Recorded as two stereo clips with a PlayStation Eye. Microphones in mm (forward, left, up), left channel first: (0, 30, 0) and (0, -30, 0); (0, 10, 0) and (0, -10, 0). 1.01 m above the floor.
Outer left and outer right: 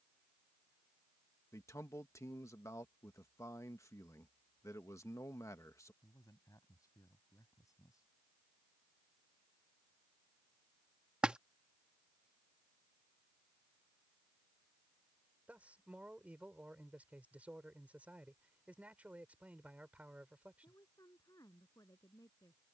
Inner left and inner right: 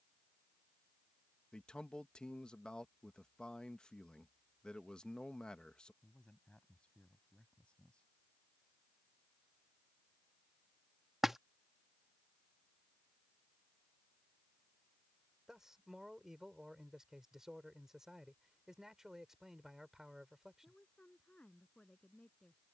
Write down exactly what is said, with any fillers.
They tumbled teams about with a fine feeling that it was no matter. So there was an atmosphere of recklessness. Thus, moral evil, or in this case disorder in society, is naturally explained by our power of reflection. It was some time before they could make their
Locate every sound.
1.5 s a man speaking: 60° left (ahead or behind)
6.0 s a man speaking: 70° left (ahead or behind)
11.2 s a splash: 15° right (ahead or behind)
15.5 s a man speaking: 20° right (ahead or behind)
20.6 s a woman speaking: 70° left (ahead or behind)